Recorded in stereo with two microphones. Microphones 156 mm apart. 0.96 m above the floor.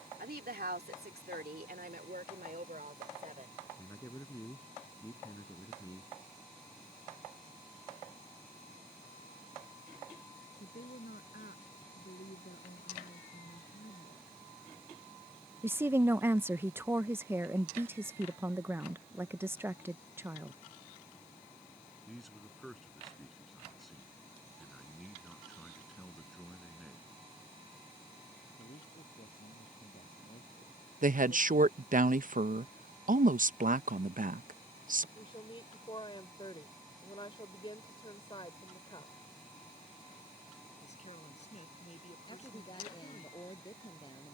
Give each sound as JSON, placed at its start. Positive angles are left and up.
{"t": 0.2, "sound": "a woman speaking", "side_deg": -70}
{"t": 3.8, "sound": "a man speaking", "side_deg": 25}
{"t": 10.6, "sound": "a woman speaking", "side_deg": 85}
{"t": 15.6, "sound": "a woman speaking", "side_deg": -15}
{"t": 22.1, "sound": "a man speaking", "side_deg": 0}
{"t": 28.6, "sound": "a man speaking", "side_deg": 75}
{"t": 31.0, "sound": "a woman speaking", "side_deg": -60}
{"t": 35.1, "sound": "a woman speaking", "side_deg": 30}
{"t": 40.8, "sound": "a man speaking", "side_deg": 45}
{"t": 42.3, "sound": "a woman speaking", "side_deg": 30}